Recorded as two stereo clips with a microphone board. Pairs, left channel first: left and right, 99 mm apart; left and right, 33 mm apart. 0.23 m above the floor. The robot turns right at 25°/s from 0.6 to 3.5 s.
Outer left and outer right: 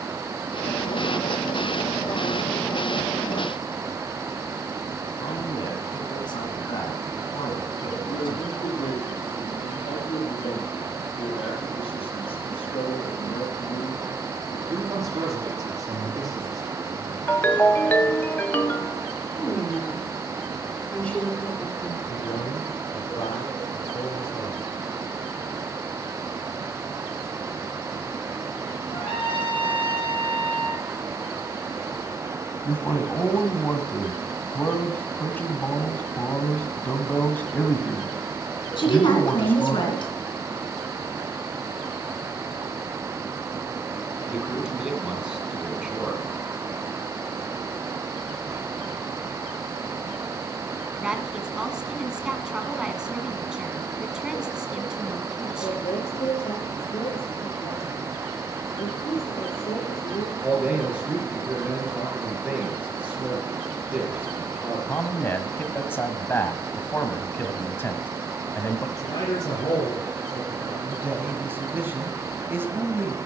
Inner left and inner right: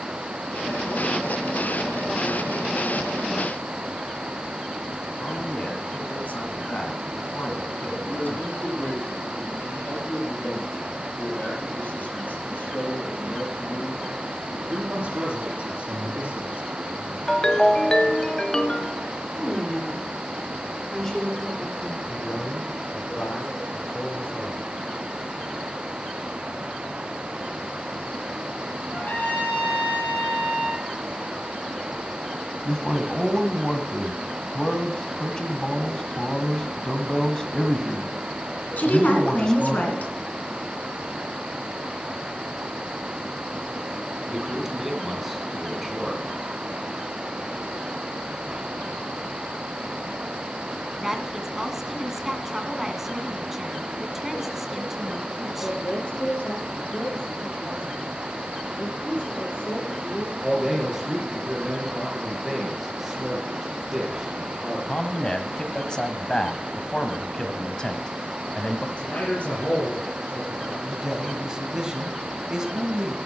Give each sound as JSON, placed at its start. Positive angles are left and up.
{"t": 5.2, "sound": "a man speaking", "side_deg": 55, "distance_m": 2.5}
{"t": 8.1, "sound": "a man speaking", "side_deg": 70, "distance_m": 6.0}
{"t": 14.7, "sound": "a man speaking", "side_deg": -45, "distance_m": 5.0}
{"t": 17.3, "sound": "a ringtone", "side_deg": 20, "distance_m": 0.6}
{"t": 19.4, "sound": "a woman speaking", "side_deg": 10, "distance_m": 4.5}
{"t": 22.1, "sound": "a man speaking", "side_deg": 70, "distance_m": 7.5}
{"t": 28.9, "sound": "a trumpet", "side_deg": 65, "distance_m": 5.0}
{"t": 32.6, "sound": "a man speaking", "side_deg": 20, "distance_m": 1.6}
{"t": 38.8, "sound": "a woman speaking", "side_deg": 55, "distance_m": 3.0}
{"t": 44.3, "sound": "a man speaking", "side_deg": -10, "distance_m": 2.5}
{"t": 51.0, "sound": "a woman speaking", "side_deg": -10, "distance_m": 1.7}
{"t": 55.6, "sound": "a woman speaking", "side_deg": 75, "distance_m": 6.5}
{"t": 60.4, "sound": "a man speaking", "side_deg": -15, "distance_m": 3.5}
{"t": 64.9, "sound": "a man speaking", "side_deg": 25, "distance_m": 1.1}
{"t": 69.0, "sound": "a man speaking", "side_deg": 65, "distance_m": 3.5}
{"t": 70.9, "sound": "a man speaking", "side_deg": -25, "distance_m": 1.7}